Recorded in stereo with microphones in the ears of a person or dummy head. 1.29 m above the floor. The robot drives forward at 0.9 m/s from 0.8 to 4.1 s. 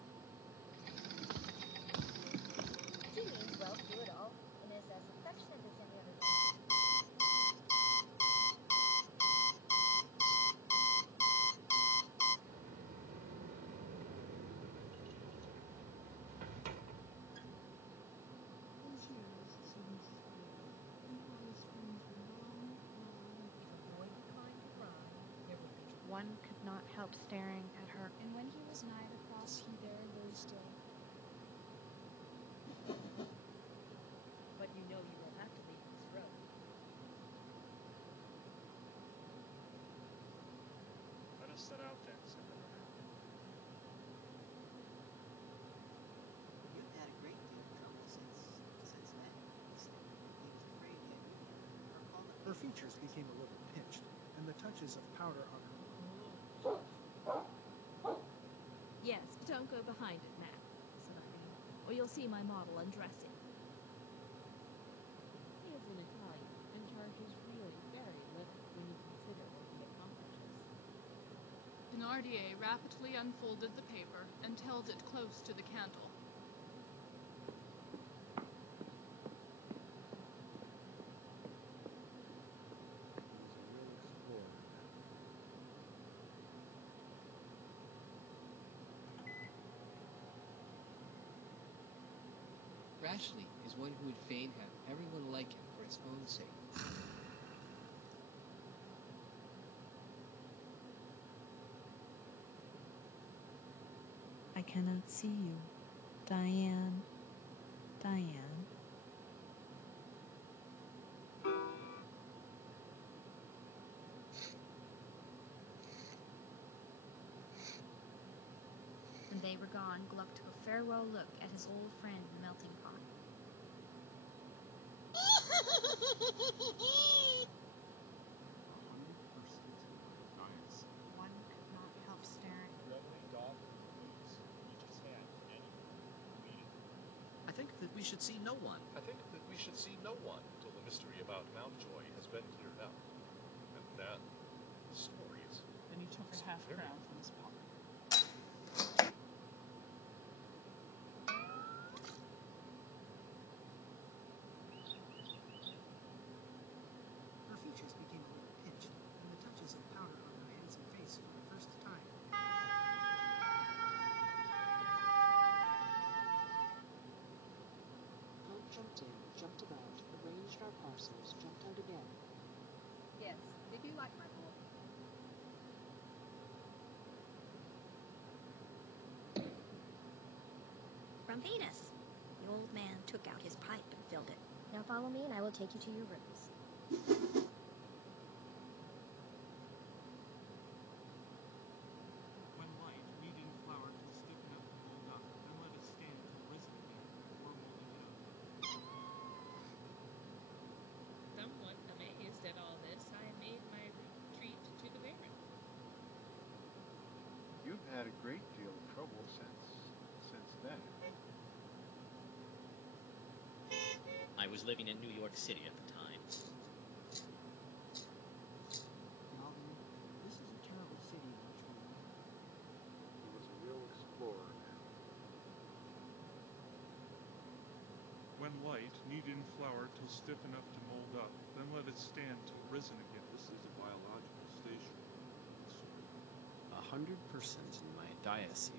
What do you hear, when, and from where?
1.3 s footsteps: 60° right (ahead or behind); by 2.8 s 50° right (ahead or behind)
3.1 s a woman speaking: 25° left (ahead or behind)
6.2 s an alarm clock: 15° left (ahead or behind)
12.5 s a sliding door: 55° right (ahead or behind)
18.8 s a woman speaking: 15° left (ahead or behind)
23.6 s a woman speaking: 55° right (ahead or behind)
26.0 s a woman speaking: 5° right (ahead or behind)
28.2 s a woman speaking: 40° right (ahead or behind)
32.7 s a whoosh: 30° left (ahead or behind)
34.5 s a woman speaking: 55° left (ahead or behind)
41.4 s a man speaking: 5° right (ahead or behind)
46.7 s a man speaking: 80° right
52.5 s a man speaking: 55° right (ahead or behind)
55.8 s a dog barking: 5° right (ahead or behind)
59.0 s a woman speaking: 75° left (ahead or behind)
65.6 s a woman speaking: 25° left (ahead or behind)
71.9 s a woman speaking: 75° left (ahead or behind)
77.5 s running footsteps: 25° right (ahead or behind); by 83.2 s 20° right (ahead or behind)
83.3 s a man speaking: 75° right (ahead or behind)
89.1 s a microwave: 15° left (ahead or behind)
93.0 s a man speaking: 40° right (ahead or behind)
96.8 s an explosion: 65° right (ahead or behind)
104.5 s a woman speaking: 45° left (ahead or behind)
111.4 s a piano: 70° left (ahead or behind)
114.3 s keys jangling: 20° right (ahead or behind)
119.3 s a woman speaking: 75° left (ahead or behind)
125.1 s laughter: 25° left (ahead or behind)
128.7 s a man speaking: 75° right (ahead or behind)
131.1 s a woman speaking: 80° right
132.8 s a man speaking: 45° right (ahead or behind)
137.5 s a man speaking: 65° left (ahead or behind)
138.9 s a man speaking: 10° right (ahead or behind)
145.9 s a woman speaking: 20° right (ahead or behind)
148.1 s a door slam: 20° left (ahead or behind)
151.3 s a bell: 65° right (ahead or behind)
154.7 s a bird: 85° right
157.5 s a man speaking: 65° right (ahead or behind)
162.3 s a siren: 65° right (ahead or behind); by 166.8 s 70° right (ahead or behind)
168.4 s a woman speaking: 25° right (ahead or behind)
173.2 s a woman speaking: 20° left (ahead or behind)
179.4 s hammering: 25° right (ahead or behind)
181.3 s a woman speaking: 55° right (ahead or behind)
184.7 s a woman speaking: 20° right (ahead or behind)
186.9 s a whoosh: 85° right
192.6 s a man speaking: 45° left (ahead or behind)
198.6 s a cat meowing: 75° right (ahead or behind)
201.4 s a woman speaking: 35° right (ahead or behind)
207.6 s a man speaking: 10° left (ahead or behind)
211.0 s a car horn: 85° right
214.4 s a man speaking: 40° left (ahead or behind)
216.3 s a dropped coin: 25° left (ahead or behind)
219.3 s a man speaking: 40° left (ahead or behind)
223.2 s a man speaking: 20° right (ahead or behind)
228.4 s a man speaking: 55° right (ahead or behind)
233.3 s a man speaking: 85° right
236.7 s a man speaking: 55° right (ahead or behind)